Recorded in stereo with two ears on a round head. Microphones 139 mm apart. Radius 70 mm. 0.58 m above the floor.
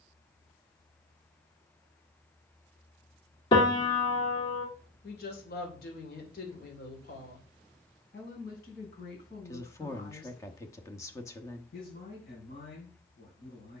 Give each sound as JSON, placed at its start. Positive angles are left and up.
{"t": 3.5, "sound": "a piano", "side_deg": 35, "distance_m": 1.9}
{"t": 5.0, "sound": "a woman speaking", "side_deg": 65, "distance_m": 2.5}
{"t": 8.1, "sound": "a woman speaking", "side_deg": 70, "distance_m": 4.0}
{"t": 9.4, "sound": "a woman speaking", "side_deg": 20, "distance_m": 0.8}
{"t": 11.7, "sound": "a man speaking", "side_deg": 70, "distance_m": 4.5}